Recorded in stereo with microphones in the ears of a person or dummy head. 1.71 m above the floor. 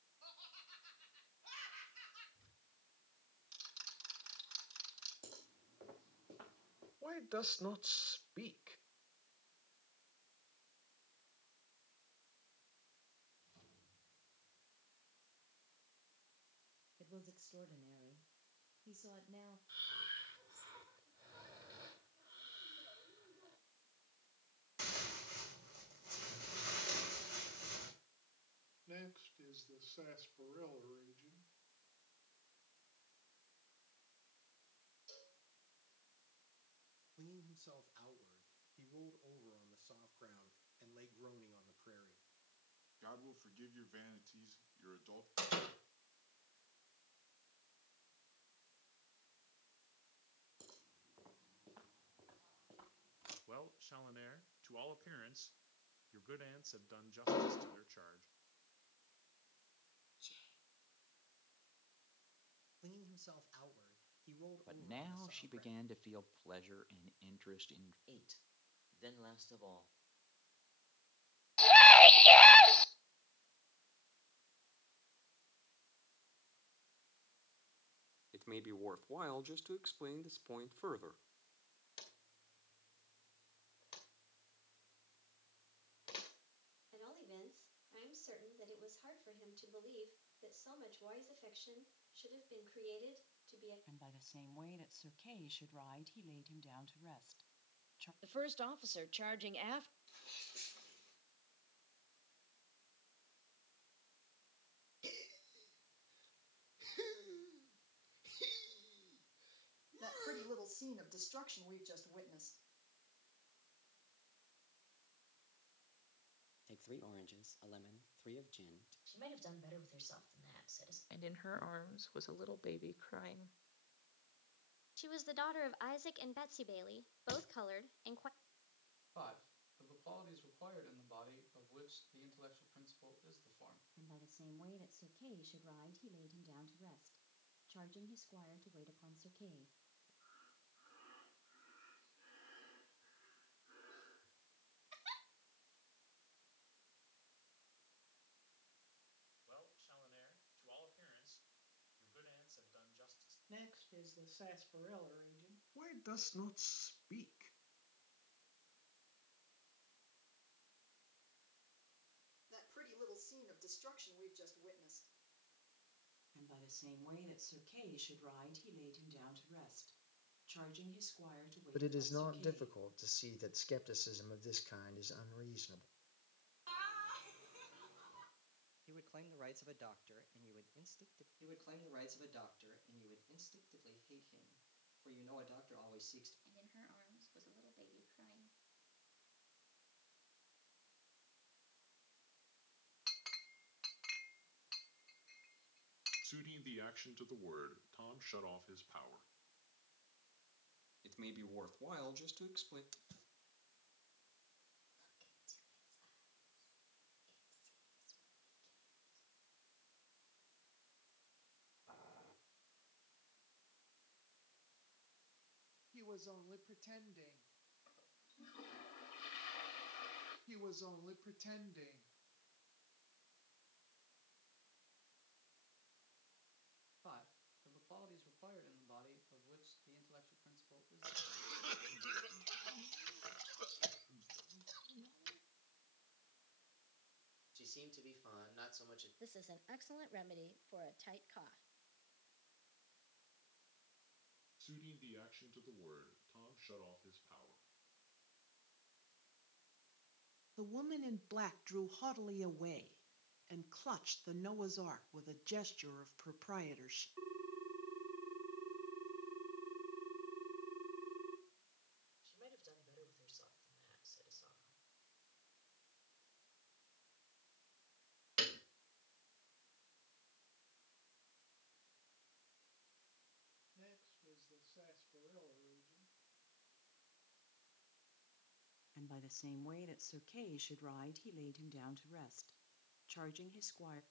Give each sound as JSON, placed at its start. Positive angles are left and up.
{"t": 0.2, "sound": "laughter", "side_deg": -75, "distance_m": 3.5}
{"t": 2.4, "sound": "ticking", "side_deg": -75, "distance_m": 8.0}
{"t": 5.2, "sound": "footsteps", "side_deg": -55, "distance_m": 4.5}
{"t": 7.0, "sound": "a woman speaking", "side_deg": -5, "distance_m": 1.2}
{"t": 13.4, "sound": "a whoosh", "side_deg": -80, "distance_m": 6.5}
{"t": 17.0, "sound": "a woman speaking", "side_deg": -40, "distance_m": 1.2}
{"t": 19.7, "sound": "breathing", "side_deg": -25, "distance_m": 2.0}
{"t": 24.8, "sound": "tearing paper", "side_deg": -55, "distance_m": 4.0}
{"t": 28.9, "sound": "a man speaking", "side_deg": -50, "distance_m": 3.5}
{"t": 35.1, "sound": "a cowbell", "side_deg": -85, "distance_m": 6.5}
{"t": 37.2, "sound": "a man speaking", "side_deg": -45, "distance_m": 1.7}
{"t": 43.0, "sound": "a man speaking", "side_deg": -75, "distance_m": 2.0}
{"t": 45.4, "sound": "a door slam", "side_deg": -80, "distance_m": 5.5}
{"t": 50.6, "sound": "footsteps", "side_deg": -20, "distance_m": 3.5}
{"t": 53.5, "sound": "a man speaking", "side_deg": -65, "distance_m": 1.0}
{"t": 57.3, "sound": "an explosion", "side_deg": 20, "distance_m": 1.2}
{"t": 60.2, "sound": "whispering", "side_deg": 55, "distance_m": 1.5}
{"t": 62.8, "sound": "a man speaking", "side_deg": -70, "distance_m": 1.9}
{"t": 64.7, "sound": "a man speaking", "side_deg": -5, "distance_m": 0.7}
{"t": 68.1, "sound": "a man speaking", "side_deg": -5, "distance_m": 1.6}
{"t": 71.6, "sound": "a scream", "side_deg": 5, "distance_m": 0.5}
{"t": 78.3, "sound": "a man speaking", "side_deg": -10, "distance_m": 1.0}
{"t": 82.0, "sound": "a drawer", "side_deg": 25, "distance_m": 1.9}
{"t": 86.9, "sound": "a woman speaking", "side_deg": -85, "distance_m": 7.0}
{"t": 93.9, "sound": "a woman speaking", "side_deg": 0, "distance_m": 1.2}
{"t": 98.2, "sound": "a woman speaking", "side_deg": -35, "distance_m": 0.8}
{"t": 100.1, "sound": "a sneeze", "side_deg": -55, "distance_m": 5.0}
{"t": 105.0, "sound": "a gasp", "side_deg": -20, "distance_m": 1.3}
{"t": 110.0, "sound": "a woman speaking", "side_deg": -20, "distance_m": 2.5}
{"t": 116.7, "sound": "a man speaking", "side_deg": 35, "distance_m": 0.8}
{"t": 119.1, "sound": "a man speaking", "side_deg": -65, "distance_m": 6.5}
{"t": 121.1, "sound": "a woman speaking", "side_deg": 60, "distance_m": 0.6}
{"t": 125.0, "sound": "a woman speaking", "side_deg": 70, "distance_m": 0.6}
{"t": 127.3, "sound": "a thud", "side_deg": 30, "distance_m": 1.6}
{"t": 129.2, "sound": "a man speaking", "side_deg": -80, "distance_m": 7.0}
{"t": 134.0, "sound": "a woman speaking", "side_deg": -15, "distance_m": 1.2}
{"t": 140.2, "sound": "breathing", "side_deg": -75, "distance_m": 6.0}
{"t": 144.9, "sound": "a giggle", "side_deg": -30, "distance_m": 1.7}
{"t": 149.5, "sound": "a man speaking", "side_deg": -80, "distance_m": 8.0}
{"t": 153.5, "sound": "a man speaking", "side_deg": -40, "distance_m": 2.5}
{"t": 155.8, "sound": "a woman speaking", "side_deg": 55, "distance_m": 1.3}
{"t": 162.5, "sound": "a woman speaking", "side_deg": -55, "distance_m": 4.5}
{"t": 166.3, "sound": "a woman speaking", "side_deg": -80, "distance_m": 5.0}
{"t": 171.7, "sound": "a man speaking", "side_deg": 60, "distance_m": 0.8}
{"t": 176.7, "sound": "laughter", "side_deg": -40, "distance_m": 4.0}
{"t": 178.9, "sound": "a man speaking", "side_deg": -40, "distance_m": 0.9}
{"t": 181.4, "sound": "a man speaking", "side_deg": -80, "distance_m": 4.5}
{"t": 186.4, "sound": "a woman speaking", "side_deg": -55, "distance_m": 3.0}
{"t": 193.1, "sound": "a clink", "side_deg": 5, "distance_m": 0.7}
{"t": 196.2, "sound": "a man speaking", "side_deg": -65, "distance_m": 1.7}
{"t": 201.0, "sound": "a man speaking", "side_deg": -65, "distance_m": 2.5}
{"t": 202.9, "sound": "a splash", "side_deg": -70, "distance_m": 0.6}
{"t": 205.0, "sound": "whispering", "side_deg": -85, "distance_m": 7.0}
{"t": 211.9, "sound": "boiling", "side_deg": -85, "distance_m": 6.5}
{"t": 215.9, "sound": "a woman speaking", "side_deg": -35, "distance_m": 1.7}
{"t": 217.9, "sound": "a toilet flushing", "side_deg": 20, "distance_m": 1.2}
{"t": 220.5, "sound": "a woman speaking", "side_deg": -55, "distance_m": 2.5}
{"t": 227.0, "sound": "a man speaking", "side_deg": -45, "distance_m": 2.5}
{"t": 231.0, "sound": "a cough", "side_deg": -75, "distance_m": 1.4}
{"t": 237.6, "sound": "a man speaking", "side_deg": -85, "distance_m": 4.5}
{"t": 239.2, "sound": "a woman speaking", "side_deg": -40, "distance_m": 0.7}
{"t": 244.6, "sound": "a man speaking", "side_deg": -20, "distance_m": 2.5}
{"t": 250.6, "sound": "a woman speaking", "side_deg": -45, "distance_m": 1.0}
{"t": 257.2, "sound": "a ringtone", "side_deg": -5, "distance_m": 0.8}
{"t": 262.2, "sound": "a man speaking", "side_deg": -80, "distance_m": 8.0}
{"t": 268.4, "sound": "a piano", "side_deg": -35, "distance_m": 1.3}
{"t": 273.8, "sound": "a man speaking", "side_deg": -75, "distance_m": 4.0}
{"t": 278.9, "sound": "a woman speaking", "side_deg": 50, "distance_m": 0.7}